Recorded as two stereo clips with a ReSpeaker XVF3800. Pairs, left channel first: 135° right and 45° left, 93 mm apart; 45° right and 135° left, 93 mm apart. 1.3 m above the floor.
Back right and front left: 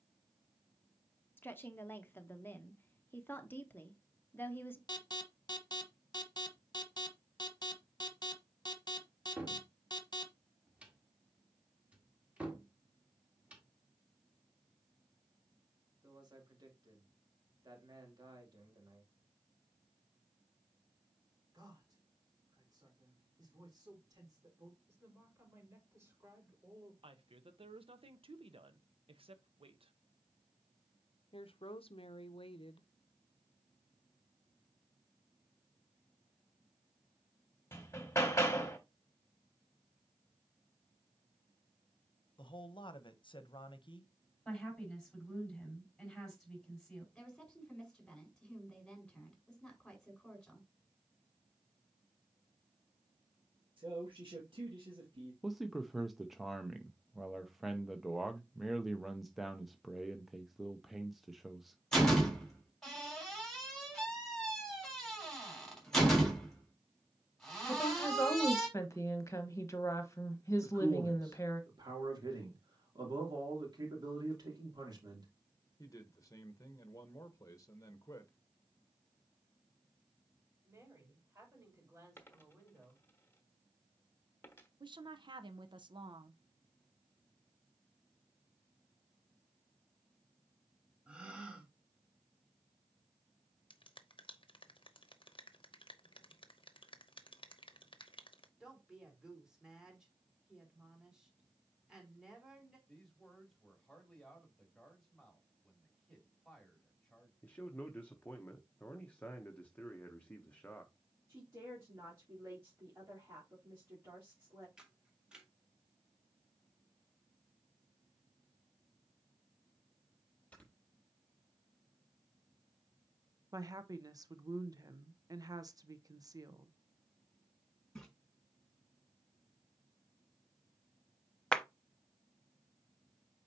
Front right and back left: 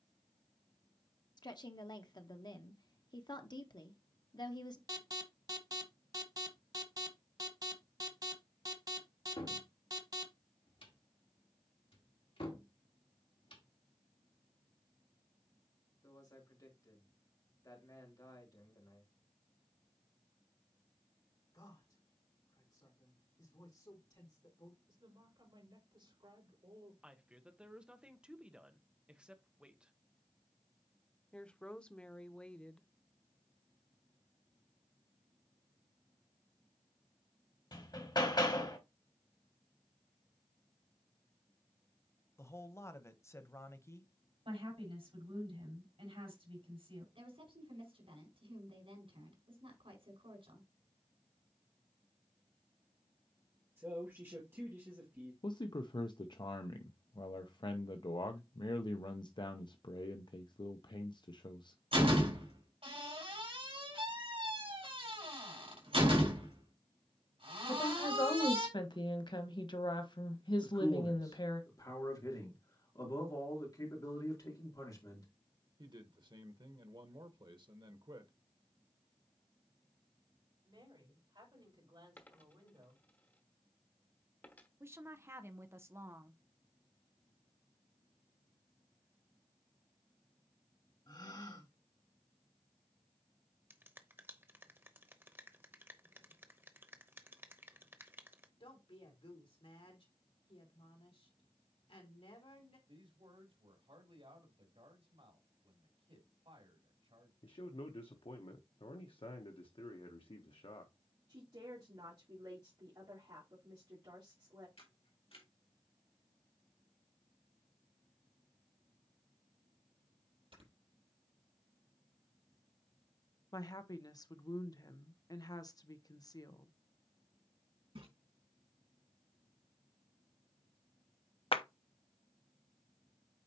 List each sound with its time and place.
1.4 s a woman speaking: 70° right, 0.8 m
4.9 s an alarm: straight behind, 1.1 m
9.4 s a cupboard door: 30° right, 1.8 m
16.0 s a man speaking: 5° left, 2.5 m
21.5 s a man speaking: straight ahead, 3.5 m
24.9 s a woman speaking: 110° left, 5 m
27.0 s a woman speaking: 55° left, 1.0 m
31.3 s a woman speaking: 125° right, 0.6 m
37.7 s hammering: 75° right, 1.4 m
42.4 s a man speaking: 105° right, 0.9 m
44.5 s a woman speaking: 140° left, 5 m
47.1 s a woman speaking: 140° left, 4.5 m
53.8 s a man speaking: 70° left, 2.0 m
55.4 s a man speaking: 40° right, 0.6 m
61.9 s a door slam: 140° left, 3.5 m
67.7 s a woman speaking: 75° right, 1.3 m
70.6 s a man speaking: 5° left, 3 m
75.8 s a man speaking: 170° left, 1.1 m
80.6 s a woman speaking: 105° left, 5 m
82.2 s a dropped coin: 95° right, 1.1 m
84.8 s a woman speaking: 75° left, 0.8 m
91.1 s a gasp: 30° right, 1.5 m
93.7 s a finger snap: 160° right, 0.8 m
98.6 s a woman speaking: 40° right, 3 m
102.9 s a man speaking: 140° left, 3 m
107.4 s a man speaking: 60° right, 0.8 m
111.3 s a woman speaking: 105° left, 3.5 m
114.8 s a camera shutter: 35° right, 2.0 m
120.5 s snoring: 150° left, 4.5 m
123.5 s a woman speaking: straight ahead, 0.7 m
128.0 s a splash: 145° left, 4.5 m
131.5 s a clap: 55° right, 0.7 m